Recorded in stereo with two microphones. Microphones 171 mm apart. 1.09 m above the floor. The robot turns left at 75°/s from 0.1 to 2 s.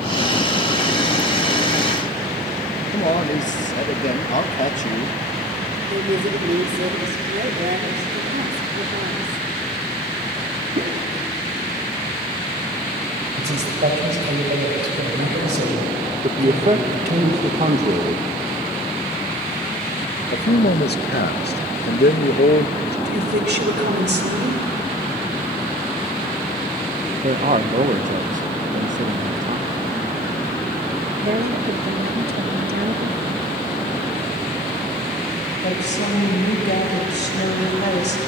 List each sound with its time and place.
2.9 s a man speaking: 45° left (ahead or behind), 1.1 m
5.9 s a woman speaking: 75° right (ahead or behind), 3 m
10.8 s a whoosh: 65° right (ahead or behind), 2 m
13.4 s a man speaking: 75° right (ahead or behind), 6 m
16.2 s a man speaking: 40° right (ahead or behind), 1.3 m
20.3 s a man speaking: 75° left (ahead or behind), 0.7 m
23.1 s a woman speaking: 80° right, 3 m
27.2 s a man speaking: 45° right (ahead or behind), 0.8 m
31.2 s a woman speaking: 65° right (ahead or behind), 1.5 m
35.6 s a woman speaking: 85° left, 5.5 m